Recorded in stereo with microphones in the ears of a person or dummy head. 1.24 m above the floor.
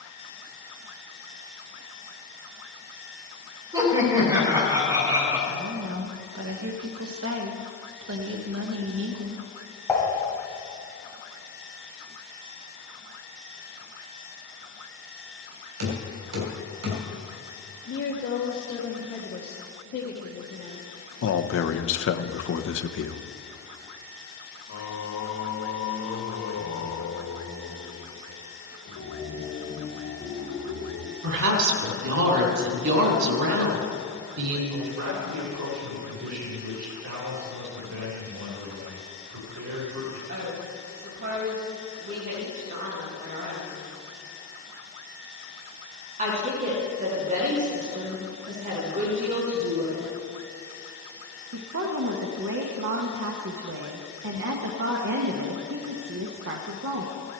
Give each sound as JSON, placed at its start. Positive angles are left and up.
{"t": 3.7, "sound": "laughter", "side_deg": -20, "distance_m": 4.0}
{"t": 5.5, "sound": "a woman speaking", "side_deg": -60, "distance_m": 1.3}
{"t": 9.9, "sound": "dishes clattering", "side_deg": 15, "distance_m": 4.5}
{"t": 15.8, "sound": "knocking", "side_deg": -90, "distance_m": 4.0}
{"t": 17.9, "sound": "a woman speaking", "side_deg": 55, "distance_m": 1.6}
{"t": 21.2, "sound": "a man speaking", "side_deg": 65, "distance_m": 0.9}
{"t": 24.7, "sound": "singing", "side_deg": 80, "distance_m": 3.0}
{"t": 31.2, "sound": "a woman speaking", "side_deg": -75, "distance_m": 2.5}
{"t": 34.7, "sound": "a man speaking", "side_deg": -75, "distance_m": 4.0}
{"t": 40.3, "sound": "a woman speaking", "side_deg": -50, "distance_m": 5.5}
{"t": 46.2, "sound": "a woman speaking", "side_deg": -35, "distance_m": 2.0}
{"t": 51.5, "sound": "a woman speaking", "side_deg": -55, "distance_m": 1.0}